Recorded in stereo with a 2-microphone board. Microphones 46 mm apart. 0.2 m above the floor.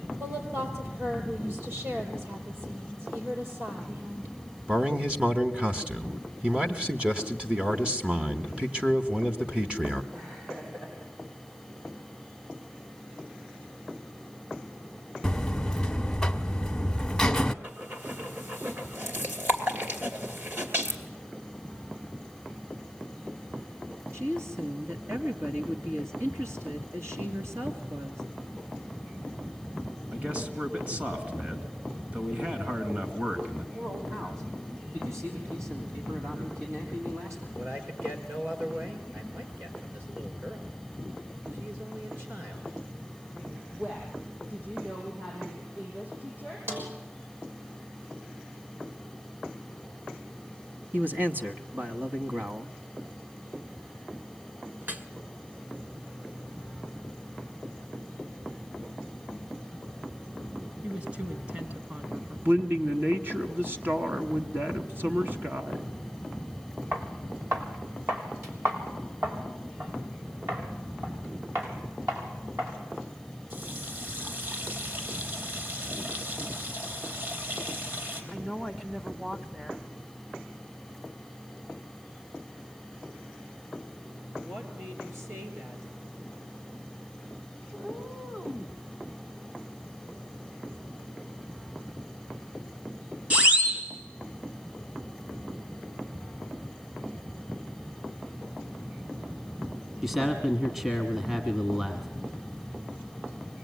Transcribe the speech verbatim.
Full of thoughts of her who used to share those happy scenes, he heard a sigh. Barring his modern costume, he might have suggested to the artist's mind a picture of one of the patriarchs. She assumed that everybody would be as interested as she herself was. I guess we're a bit soft, Ned, though we had hard enough work in the poor old house. Did you see the piece in the paper about me kidnapping you last week? What I could get no other way, I might get from this little girl. She is only a child. Well, did you know we have an English teacher? He was answered by a loving growl. He was too intent upon her. Blending the nature of the star with that of summer sky. I know I can never walk there. What made you say that? She sat up in her chair with a happy little laugh.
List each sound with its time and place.
0.2 s a woman speaking: 60° right (ahead or behind), 5.5 m
4.7 s a man speaking: 25° right (ahead or behind), 1.3 m
10.1 s laughter: 75° right (ahead or behind), 10 m
15.2 s a buzzer: 10° left (ahead or behind), 0.7 m
17.6 s breathing: 50° right (ahead or behind), 2.5 m
24.1 s a woman speaking: 70° right (ahead or behind), 3 m
30.1 s a man speaking: 35° right (ahead or behind), 2.5 m
33.7 s a man speaking: 75° right (ahead or behind), 7.5 m
37.5 s a man speaking: 55° right (ahead or behind), 4.5 m
43.7 s a woman speaking: 35° right (ahead or behind), 8.5 m
46.7 s a snare drum: 55° right (ahead or behind), 6 m
50.9 s a man speaking: 40° right (ahead or behind), 1.2 m
54.8 s dripping: 35° right (ahead or behind), 1.1 m
60.8 s a woman speaking: 35° right (ahead or behind), 2 m
62.5 s a man speaking: 45° right (ahead or behind), 1.5 m
66.9 s footsteps: 70° right (ahead or behind), 4 m; by 72.7 s 80° right, 8.5 m
73.5 s a running tap: 45° right (ahead or behind), 4 m
78.3 s a woman speaking: 15° right (ahead or behind), 1.1 m
84.4 s a woman speaking: 65° right (ahead or behind), 4 m
87.7 s a cat meowing: 40° right (ahead or behind), 3.5 m
93.3 s a siren: 40° right (ahead or behind), 3 m
100.0 s a man speaking: 10° right (ahead or behind), 1.6 m